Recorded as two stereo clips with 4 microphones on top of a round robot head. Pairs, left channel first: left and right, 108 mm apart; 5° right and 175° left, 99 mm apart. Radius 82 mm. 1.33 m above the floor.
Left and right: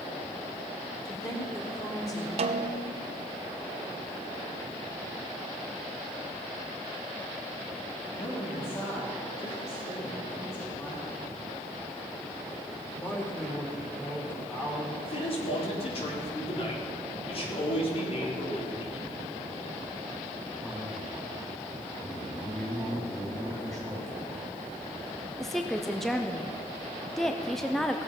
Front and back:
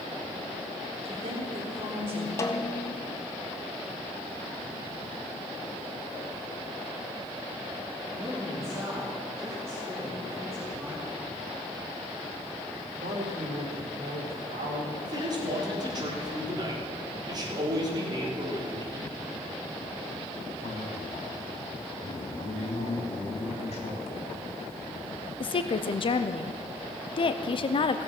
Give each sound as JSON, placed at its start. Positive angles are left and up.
{"t": 1.1, "sound": "a woman speaking", "azimuth_deg": 145, "distance_m": 4.0}
{"t": 2.4, "sound": "a snare drum", "azimuth_deg": -70, "distance_m": 0.7}
{"t": 8.1, "sound": "a woman speaking", "azimuth_deg": 110, "distance_m": 3.5}
{"t": 13.0, "sound": "a man speaking", "azimuth_deg": 165, "distance_m": 4.0}
{"t": 15.0, "sound": "a man speaking", "azimuth_deg": 125, "distance_m": 3.5}
{"t": 20.6, "sound": "a man speaking", "azimuth_deg": 5, "distance_m": 3.0}
{"t": 25.4, "sound": "a woman speaking", "azimuth_deg": 5, "distance_m": 0.6}